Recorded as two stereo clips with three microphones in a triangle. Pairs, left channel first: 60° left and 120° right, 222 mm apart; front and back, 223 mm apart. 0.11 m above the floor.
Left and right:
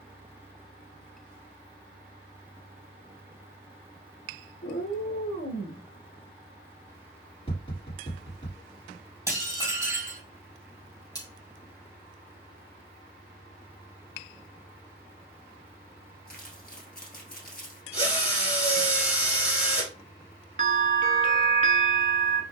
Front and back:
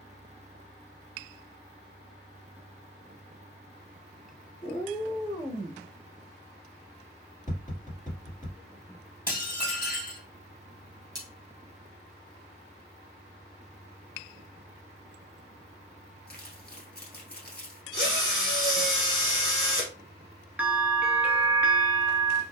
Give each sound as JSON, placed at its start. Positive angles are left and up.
{"t": 4.6, "sound": "a cat meowing", "azimuth_deg": 65, "distance_m": 0.6}
{"t": 7.5, "sound": "tapping", "azimuth_deg": 15, "distance_m": 1.9}
{"t": 9.3, "sound": "dishes clattering", "azimuth_deg": -45, "distance_m": 1.9}
{"t": 11.2, "sound": "cutlery clinking", "azimuth_deg": 120, "distance_m": 1.0}
{"t": 16.3, "sound": "crumpling", "azimuth_deg": 30, "distance_m": 1.3}
{"t": 17.9, "sound": "a drill", "azimuth_deg": 0, "distance_m": 2.5}
{"t": 20.6, "sound": "a bell", "azimuth_deg": -100, "distance_m": 0.5}